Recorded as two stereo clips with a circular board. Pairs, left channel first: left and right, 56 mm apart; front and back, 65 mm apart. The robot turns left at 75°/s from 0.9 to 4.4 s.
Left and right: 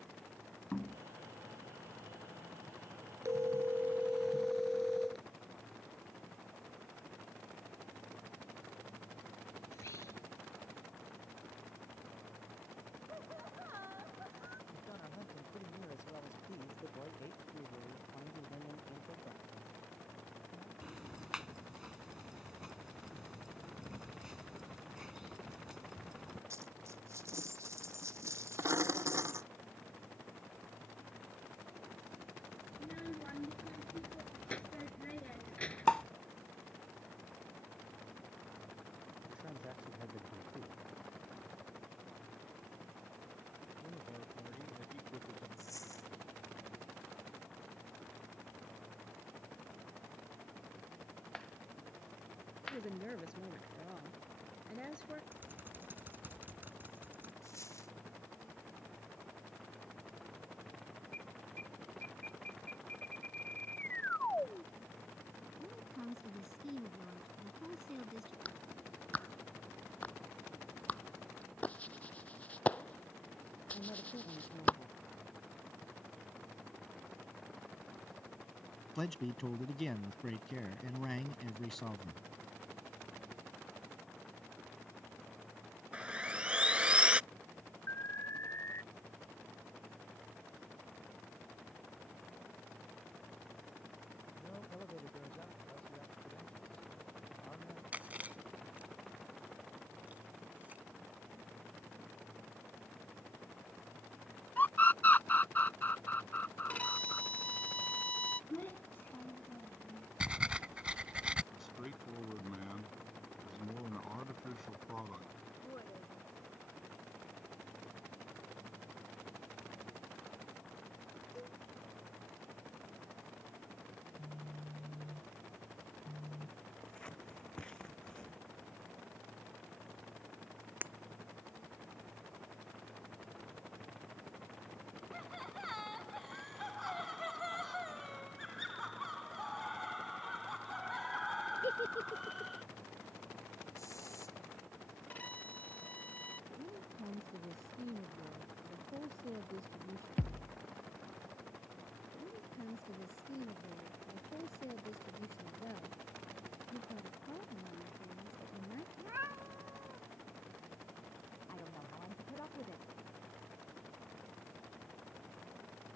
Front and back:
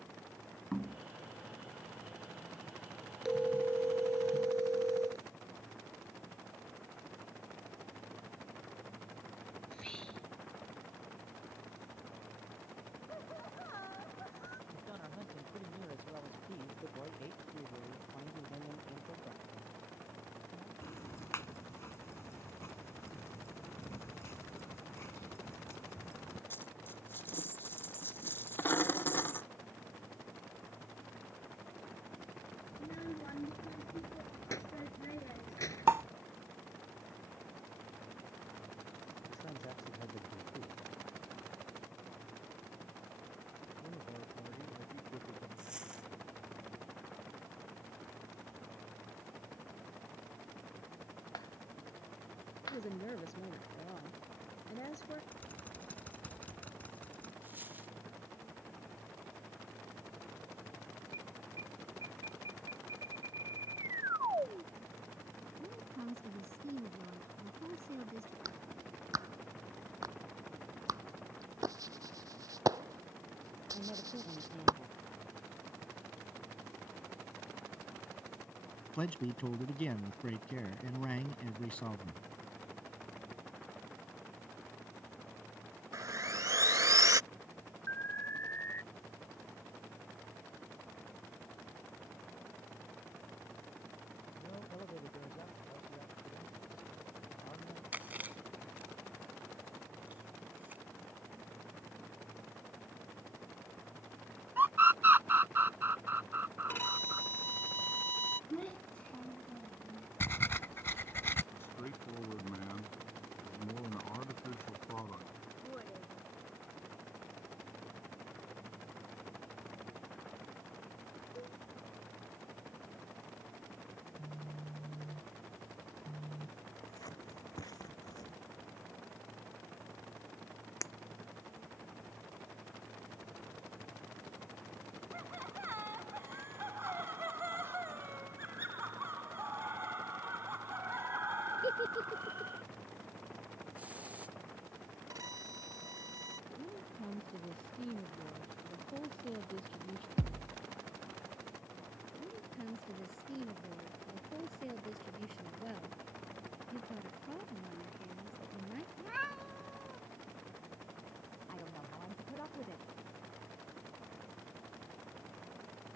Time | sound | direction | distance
0.7 | knocking | 75° left | ?
3.2 | a phone ringing | 95° right | ?
9.7 | whispering | 75° left | ?
13.1 | laughter | 45° right | ?
14.7 | a man speaking | 120° left | ?
16.5 | a man speaking | 60° left | ?
20.8 | ticking | 15° right | ?
26.5 | a dropped coin | 55° right | ?
32.7 | a child speaking | 25° left | ?
35.9 | a pop | 155° left | ?
39.3 | a man speaking | 20° right | ?
43.8 | a man speaking | 20° left | ?
45.6 | a dropped coin | 105° left | ?
51.3 | a clap | 10° left | ?
52.7 | a woman speaking | 15° right | ?
55.3 | typing on a keyboard | 55° right | ?
57.4 | a dropped coin | 120° left | ?
61.1 | an alarm | 155° left | ?
65.5 | a woman speaking | 170° right | ?
68.5 | a clap | 155° left | ?
73.7 | a woman speaking | 105° left | ?
79.0 | a man speaking | 15° left | ?
85.9 | sawing | 155° right | ?
87.9 | an alarm | 55° left | ?
94.4 | a man speaking | 25° left | ?
97.9 | chewing | 135° right | ?
104.6 | a scream | 135° left | ?
106.7 | a violin | 40° left | ?
108.5 | a child speaking | 60° left | ?
110.2 | breathing | 30° right | ?
111.5 | a man speaking | 10° right | ?
115.6 | a woman speaking | 70° left | ?
121.3 | a cowbell | 10° right | ?
124.0 | a phone buzzing | 85° right | ?
126.8 | scissors | 20° left | ?
130.8 | breaking glass | 35° right | ?
135.1 | laughter | 175° right | ?
141.6 | a giggle | 45° left | ?
143.8 | a hiss | 115° left | ?
145.1 | a violin | 150° left | ?
146.5 | a woman speaking | 70° right | ?
150.2 | a thud | 145° left | ?
152.1 | a woman speaking | 95° left | ?
159.0 | a cat meowing | 100° right | ?
161.5 | a woman speaking | 55° left | ?